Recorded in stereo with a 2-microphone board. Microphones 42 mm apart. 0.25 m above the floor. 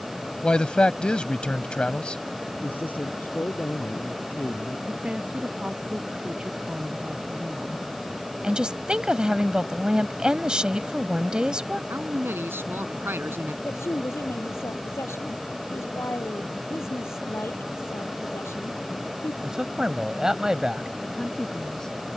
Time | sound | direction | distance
0.4 | a man speaking | 20° left (ahead or behind) | ?
2.6 | a man speaking | 45° left (ahead or behind) | ?
4.9 | a woman speaking | 30° right (ahead or behind) | ?
8.4 | a woman speaking | 20° right (ahead or behind) | ?
11.9 | a man speaking | 60° right (ahead or behind) | ?
13.6 | a woman speaking | 80° left | ?
19.4 | a man speaking | 15° right (ahead or behind) | ?
21.0 | a woman speaking | 15° left (ahead or behind) | ?